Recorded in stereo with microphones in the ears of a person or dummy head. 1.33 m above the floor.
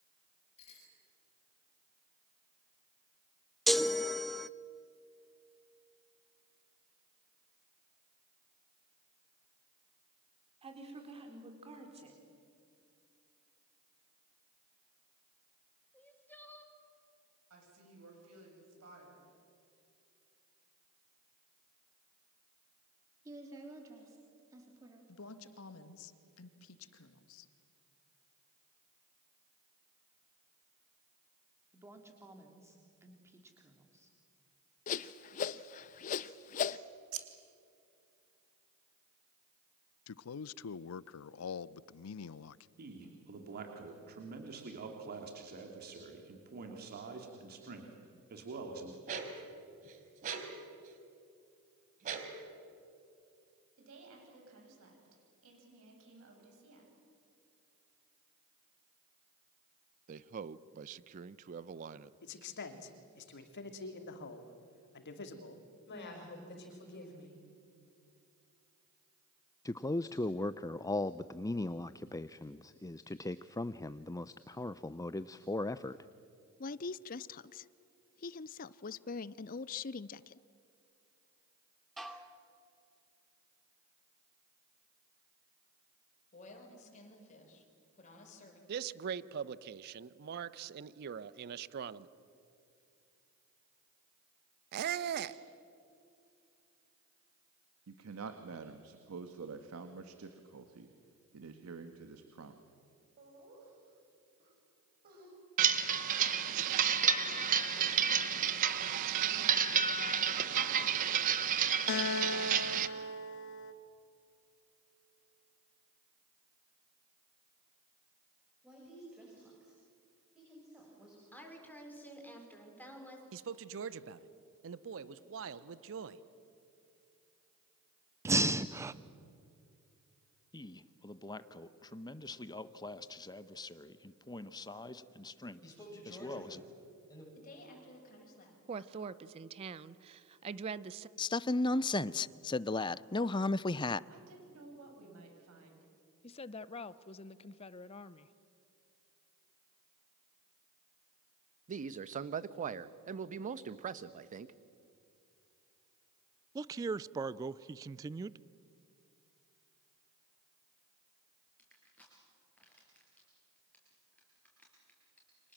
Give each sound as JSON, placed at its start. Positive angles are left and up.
{"t": 0.6, "sound": "a bicycle bell", "side_deg": 35, "distance_m": 9.0}
{"t": 3.7, "sound": "a chime", "side_deg": 0, "distance_m": 0.5}
{"t": 10.6, "sound": "a woman speaking", "side_deg": -35, "distance_m": 4.0}
{"t": 15.9, "sound": "crying", "side_deg": 10, "distance_m": 2.5}
{"t": 17.5, "sound": "a woman speaking", "side_deg": -85, "distance_m": 9.5}
{"t": 23.2, "sound": "a woman speaking", "side_deg": -20, "distance_m": 3.0}
{"t": 25.1, "sound": "a woman speaking", "side_deg": 75, "distance_m": 2.0}
{"t": 31.7, "sound": "a woman speaking", "side_deg": -15, "distance_m": 3.5}
{"t": 34.9, "sound": "a whoosh", "side_deg": 40, "distance_m": 0.7}
{"t": 37.1, "sound": "scissors", "side_deg": -70, "distance_m": 2.0}
{"t": 40.1, "sound": "a man speaking", "side_deg": 80, "distance_m": 0.6}
{"t": 42.8, "sound": "a man speaking", "side_deg": -50, "distance_m": 3.0}
{"t": 49.1, "sound": "a dog barking", "side_deg": -45, "distance_m": 3.5}
{"t": 53.8, "sound": "a woman speaking", "side_deg": -80, "distance_m": 9.5}
{"t": 60.1, "sound": "a man speaking", "side_deg": -45, "distance_m": 0.9}
{"t": 62.2, "sound": "a man speaking", "side_deg": 60, "distance_m": 2.5}
{"t": 65.9, "sound": "a woman speaking", "side_deg": 60, "distance_m": 5.0}
{"t": 69.7, "sound": "a man speaking", "side_deg": 20, "distance_m": 0.5}
{"t": 76.6, "sound": "a woman speaking", "side_deg": 40, "distance_m": 0.6}
{"t": 82.0, "sound": "dishes clattering", "side_deg": 0, "distance_m": 2.0}
{"t": 86.3, "sound": "a woman speaking", "side_deg": 40, "distance_m": 5.0}
{"t": 88.7, "sound": "a man speaking", "side_deg": -55, "distance_m": 0.9}
{"t": 94.7, "sound": "a squeak", "side_deg": -55, "distance_m": 0.9}
{"t": 97.9, "sound": "a man speaking", "side_deg": -85, "distance_m": 1.7}
{"t": 103.2, "sound": "laughter", "side_deg": -50, "distance_m": 6.0}
{"t": 105.6, "sound": "a chime", "side_deg": -45, "distance_m": 1.2}
{"t": 111.9, "sound": "a guitar", "side_deg": 60, "distance_m": 1.6}
{"t": 118.6, "sound": "a woman speaking", "side_deg": -5, "distance_m": 5.5}
{"t": 121.3, "sound": "a woman speaking", "side_deg": 10, "distance_m": 5.5}
{"t": 123.3, "sound": "a man speaking", "side_deg": -70, "distance_m": 1.1}
{"t": 128.2, "sound": "breathing", "side_deg": -15, "distance_m": 0.6}
{"t": 130.5, "sound": "a man speaking", "side_deg": 20, "distance_m": 1.0}
{"t": 135.6, "sound": "a man speaking", "side_deg": 15, "distance_m": 8.5}
{"t": 137.3, "sound": "a woman speaking", "side_deg": 45, "distance_m": 7.0}
{"t": 138.7, "sound": "a woman speaking", "side_deg": -35, "distance_m": 1.0}
{"t": 141.2, "sound": "a man speaking", "side_deg": 20, "distance_m": 0.5}
{"t": 144.1, "sound": "a woman speaking", "side_deg": -85, "distance_m": 7.0}
{"t": 146.2, "sound": "a woman speaking", "side_deg": 30, "distance_m": 0.8}
{"t": 151.7, "sound": "a man speaking", "side_deg": -40, "distance_m": 1.0}
{"t": 156.6, "sound": "a man speaking", "side_deg": -20, "distance_m": 0.5}
{"t": 161.6, "sound": "crushing", "side_deg": 10, "distance_m": 6.5}